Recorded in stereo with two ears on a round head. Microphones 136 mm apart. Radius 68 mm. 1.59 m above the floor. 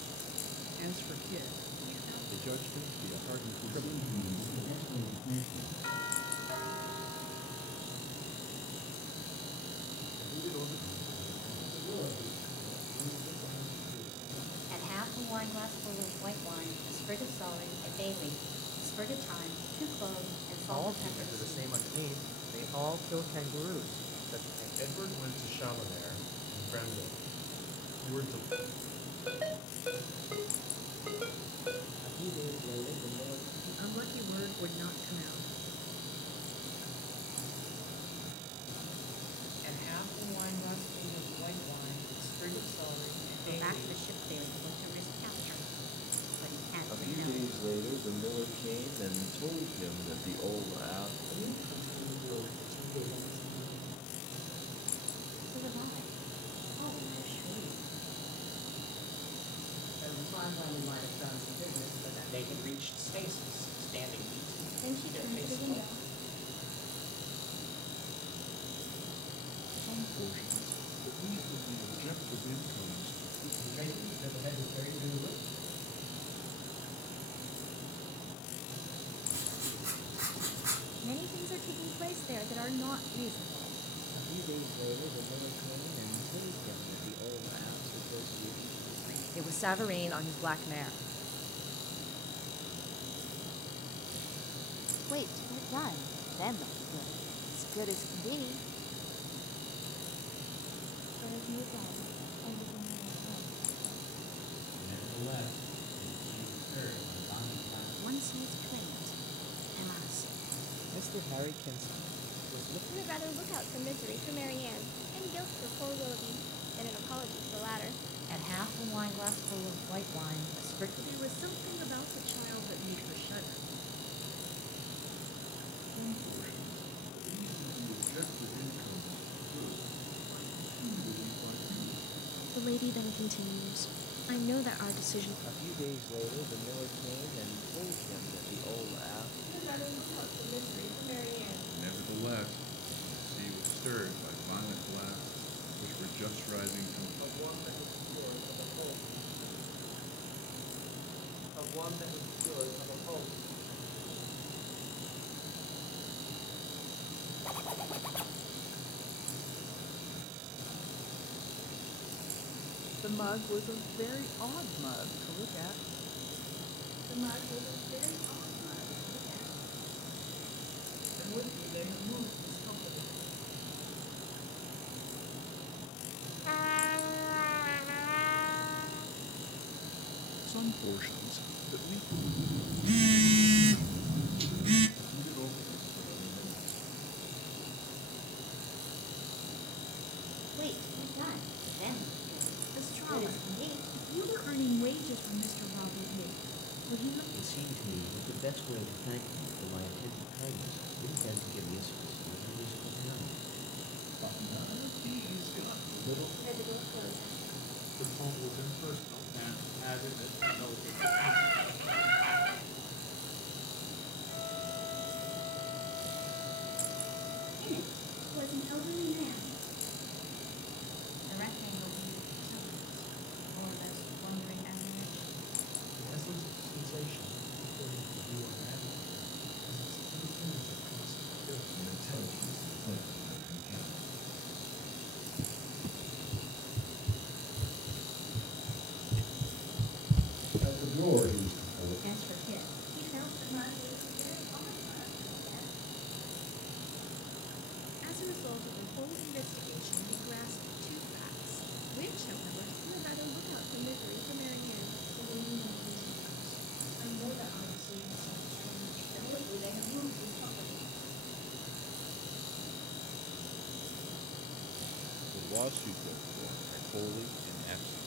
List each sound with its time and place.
0.8 s a woman speaking: 65° right (ahead or behind), 1.2 m; by 2.2 s 60° right (ahead or behind), 2 m
2.3 s a man speaking: 50° right (ahead or behind), 1.3 m
3.6 s a man speaking: 45° left (ahead or behind), 4 m
5.8 s a doorbell: 20° left (ahead or behind), 5.5 m
10.2 s a man speaking: 25° left (ahead or behind), 4 m
11.6 s a man speaking: 30° left (ahead or behind), 6 m
14.7 s a woman speaking: 5° right (ahead or behind), 4 m
20.7 s a man speaking: 20° right (ahead or behind), 1.2 m
24.8 s a man speaking: 20° left (ahead or behind), 5 m
28.5 s a ringtone: 10° right (ahead or behind), 4 m
32.0 s a man speaking: 5° right (ahead or behind), 1.7 m
33.7 s a woman speaking: 75° right (ahead or behind), 1.2 m
39.6 s a woman speaking: 50° left (ahead or behind), 3 m
43.4 s a woman speaking: 70° right (ahead or behind), 1.3 m
46.9 s a man speaking: 5° right (ahead or behind), 2.5 m
51.2 s a woman speaking: 25° right (ahead or behind), 6 m
55.5 s a woman speaking: 45° right (ahead or behind), 2.5 m
60.0 s a man speaking: 20° left (ahead or behind), 4.5 m
62.3 s a man speaking: 5° right (ahead or behind), 5.5 m
64.8 s a woman speaking: 30° right (ahead or behind), 3 m
69.8 s a man speaking: 40° left (ahead or behind), 1.7 m
73.6 s a man speaking: 15° right (ahead or behind), 7.5 m
79.3 s writing: 15° right (ahead or behind), 4 m
81.0 s a woman speaking: 15° right (ahead or behind), 0.9 m
84.2 s a man speaking: 60° right (ahead or behind), 0.9 m
89.3 s a woman speaking: centre (ahead or behind), 0.8 m
95.1 s a woman speaking: 20° left (ahead or behind), 0.5 m
101.2 s a woman speaking: 25° left (ahead or behind), 2 m
104.8 s a man speaking: 35° left (ahead or behind), 5 m
108.0 s a woman speaking: 75° right (ahead or behind), 0.7 m
110.9 s a man speaking: 35° right (ahead or behind), 0.5 m
112.9 s a woman speaking: 5° left (ahead or behind), 0.6 m
118.3 s a woman speaking: centre (ahead or behind), 2.5 m
121.0 s a woman speaking: 70° right (ahead or behind), 0.9 m
125.9 s a man speaking: 85° right, 3 m
132.6 s a woman speaking: 70° left (ahead or behind), 0.7 m
135.4 s a man speaking: 10° left (ahead or behind), 0.5 m
139.4 s a woman speaking: 25° left (ahead or behind), 6.5 m
141.7 s a man speaking: 70° right (ahead or behind), 1.1 m
147.2 s a man speaking: 65° right (ahead or behind), 2.5 m
151.6 s a man speaking: 10° right (ahead or behind), 4.5 m
157.4 s a zipper: 10° left (ahead or behind), 0.8 m
163.0 s a woman speaking: 20° left (ahead or behind), 0.8 m
167.1 s a woman speaking: 20° right (ahead or behind), 4.5 m
171.2 s a woman speaking: 30° right (ahead or behind), 8 m
176.4 s a trumpet: 50° left (ahead or behind), 0.7 m
180.5 s a man speaking: 75° left (ahead or behind), 0.6 m
182.1 s a phone buzzing: 35° right (ahead or behind), 0.7 m
185.0 s a man speaking: 35° left (ahead or behind), 2 m
190.6 s a woman speaking: 45° right (ahead or behind), 3.5 m
192.8 s a woman speaking: 85° left, 2.0 m
197.3 s a man speaking: 40° left (ahead or behind), 1.9 m
204.2 s a man speaking: 55° right (ahead or behind), 3 m
206.4 s a woman speaking: 45° right (ahead or behind), 4 m
208.0 s a man speaking: 25° left (ahead or behind), 5 m
210.4 s a scream: 70° right (ahead or behind), 2.5 m
214.3 s a flute: 10° right (ahead or behind), 9.5 m
217.6 s a woman speaking: 45° right (ahead or behind), 4.5 m
221.3 s a woman speaking: 50° left (ahead or behind), 3.5 m
226.0 s a man speaking: 5° left (ahead or behind), 7 m
231.8 s a man speaking: centre (ahead or behind), 9 m
235.4 s a cupboard door: 40° right (ahead or behind), 0.6 m
240.6 s a man speaking: 65° right (ahead or behind), 4 m
242.0 s a woman speaking: 50° right (ahead or behind), 4 m
243.4 s a woman speaking: 10° right (ahead or behind), 9.5 m
248.0 s a woman speaking: 55° left (ahead or behind), 1.5 m
252.8 s a woman speaking: 80° right, 0.8 m
255.2 s a woman speaking: 5° right (ahead or behind), 9 m
259.1 s a woman speaking: 40° right (ahead or behind), 4.5 m
265.3 s a man speaking: 45° right (ahead or behind), 0.6 m